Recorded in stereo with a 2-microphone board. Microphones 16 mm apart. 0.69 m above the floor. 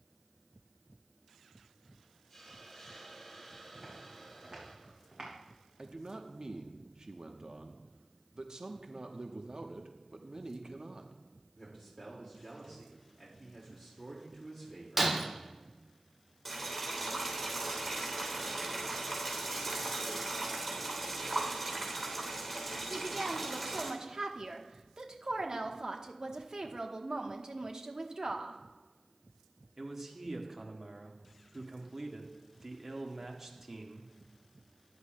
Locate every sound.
2.3 s a hiss: 10° left (ahead or behind), 3 m
3.8 s footsteps: 45° right (ahead or behind), 3 m; by 5.3 s 50° right (ahead or behind), 3.5 m
5.8 s a man speaking: 45° right (ahead or behind), 0.9 m
11.6 s a man speaking: 20° right (ahead or behind), 1.6 m
15.0 s breaking glass: 20° right (ahead or behind), 1.3 m
16.4 s boiling: 5° right (ahead or behind), 3 m
22.9 s a woman speaking: 40° right (ahead or behind), 1.0 m
29.8 s a man speaking: 25° right (ahead or behind), 1.2 m